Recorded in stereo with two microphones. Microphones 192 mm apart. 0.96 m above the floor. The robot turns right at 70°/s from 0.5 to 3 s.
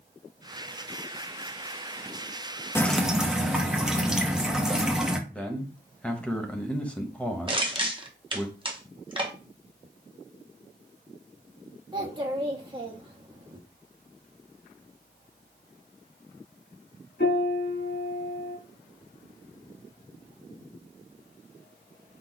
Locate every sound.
2.8 s dripping: 15° left (ahead or behind), 0.7 m; by 5.2 s 5° right (ahead or behind), 0.7 m
5.3 s a man speaking: 5° left (ahead or behind), 0.8 m
7.5 s crushing: 25° right (ahead or behind), 0.8 m
11.9 s a child speaking: 25° right (ahead or behind), 0.7 m
17.2 s a piano: 60° left (ahead or behind), 2 m